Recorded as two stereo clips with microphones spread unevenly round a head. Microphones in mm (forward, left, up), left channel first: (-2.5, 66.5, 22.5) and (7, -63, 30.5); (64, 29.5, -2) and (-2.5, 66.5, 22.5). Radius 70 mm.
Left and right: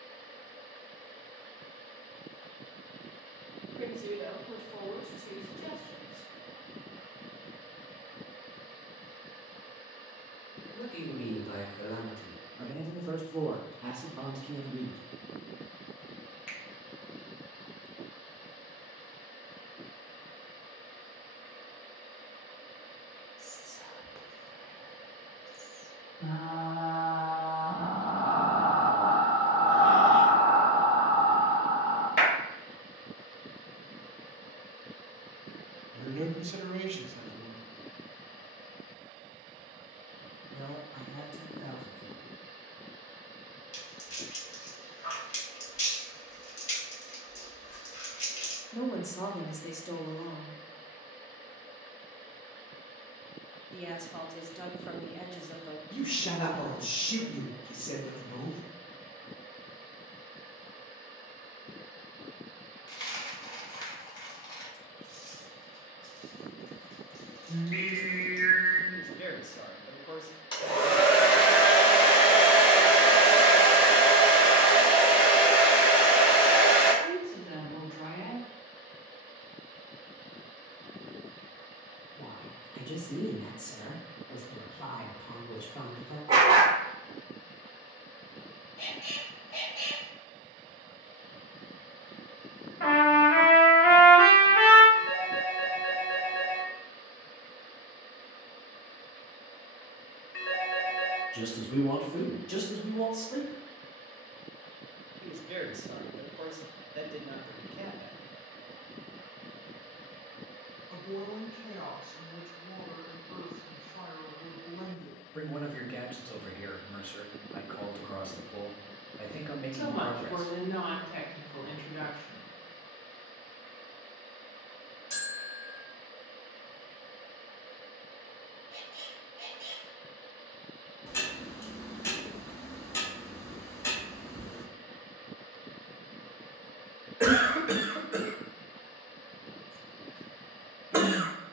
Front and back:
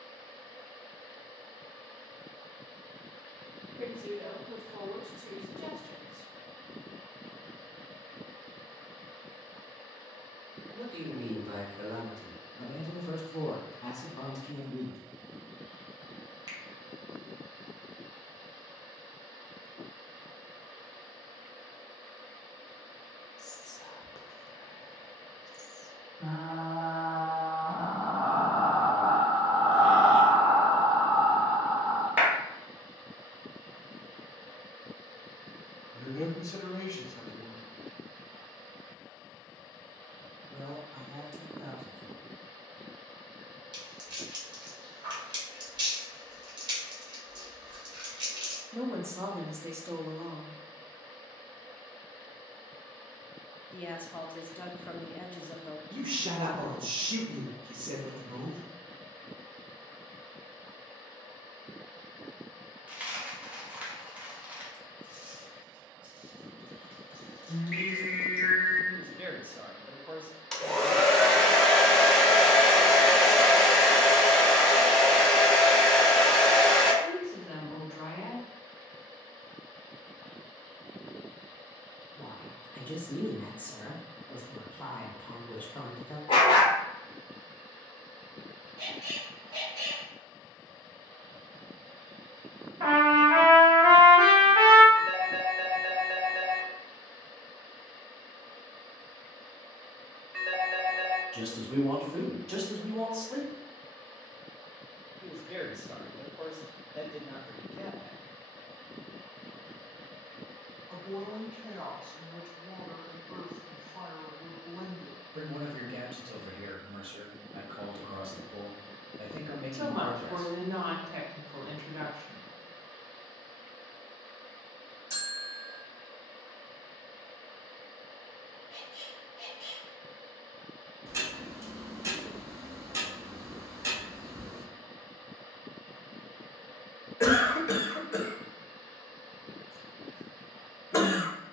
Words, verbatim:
Please, you know, put forward two suggestions. What do you mean by calamity? Imagine the first floor, acid bombs can't reach. Good considerations, everyone. Well, I have ten thousand for you. No one saw them as they stole along. The asphalt is dug from the edges of the. You shut up or I'll shoot you, you said with a move. He was very sorry, but of course, he had no choice. Thanks, Amenable Dryad. Why, I just mean that, sir, was the reply upon which Frank felt. Just as we want food, just as we want sleep. He was very sorry, but of course, that did not bring a cab back. A boiling chaos in which water and earth and fire were blended. Bring one of your gadgets over here, Mercer, I called across the pool. I think I'm So making much for progress. the non-technical introduction.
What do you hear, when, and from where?
3.8 s a woman speaking: 120° right, 0.8 m; by 6.3 s 100° left, 1.3 m
10.7 s a man speaking: 115° left, 1.3 m
12.6 s a man speaking: 5° right, 1.1 m
16.5 s a finger snap: 110° left, 0.9 m
23.4 s whispering: 5° left, 0.5 m
26.2 s frying: 75° left, 1.9 m
32.2 s a clap: 80° left, 1.4 m
35.9 s a man speaking: 50° right, 0.6 m
40.5 s a woman speaking: 65° left, 1.5 m
43.7 s a rattle: 125° left, 1.2 m
48.7 s a woman speaking: 100° left, 0.6 m
53.7 s a woman speaking: 15° left, 0.5 m
55.9 s a woman speaking: 150° left, 0.7 m
62.9 s a dropped coin: 145° left, 0.5 m
67.5 s singing: 60° left, 1.2 m
68.9 s a man speaking: 75° left, 0.7 m
70.5 s a hair dryer: 85° left, 0.7 m
77.0 s a woman speaking: 70° left, 1.6 m
82.2 s a woman speaking: 35° left, 0.8 m
86.3 s a dog barking: 30° right, 0.8 m
88.8 s a squeak: 140° left, 1.0 m
92.8 s a trumpet: 120° left, 1.3 m
94.9 s a phone ringing: 85° left, 1.3 m
101.3 s a man speaking: 80° left, 1.6 m
105.2 s a man speaking: 115° right, 0.6 m
110.9 s a woman speaking: 75° left, 1.9 m
115.3 s a man speaking: 170° left, 0.6 m
119.7 s a woman speaking: 100° left, 1.1 m
125.1 s a bell: 130° left, 1.6 m
128.7 s a squeak: 145° right, 0.6 m
131.1 s ticking: 110° left, 0.5 m
137.2 s a cough: 15° right, 0.7 m